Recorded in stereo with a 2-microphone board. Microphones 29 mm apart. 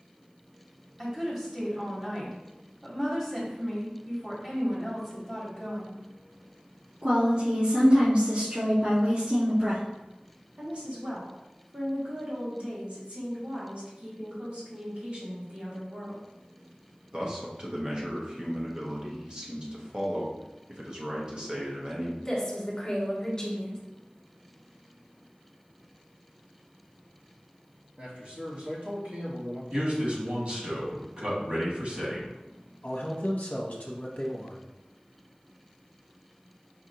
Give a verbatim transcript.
I could have stayed all night, but Mother sent for me before anyone else had thought of going. Quality is sometimes destroyed by wasting the breath. And this as well, for in the good old days it seemed wise to keep in close communication with the other world. Thus, up to the measure of human ability seems to follow, if it is right to say it of any. This was the cradle of her genius. After service, I told Campbell that I'm... Here's this one stone, cut ready for setting. I'll help themselves to what they want.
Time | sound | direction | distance
1.0 | a woman speaking | 5° right (ahead or behind) | 1.6 m
7.0 | a woman speaking | 50° right (ahead or behind) | 1.9 m
10.6 | a woman speaking | 45° right (ahead or behind) | 1.7 m
17.1 | a man speaking | 30° right (ahead or behind) | 0.8 m
22.2 | a woman speaking | 25° left (ahead or behind) | 1.5 m
28.0 | a man speaking | 50° right (ahead or behind) | 1.6 m
29.7 | a man speaking | 45° right (ahead or behind) | 1.3 m
32.8 | a man speaking | 60° left (ahead or behind) | 0.7 m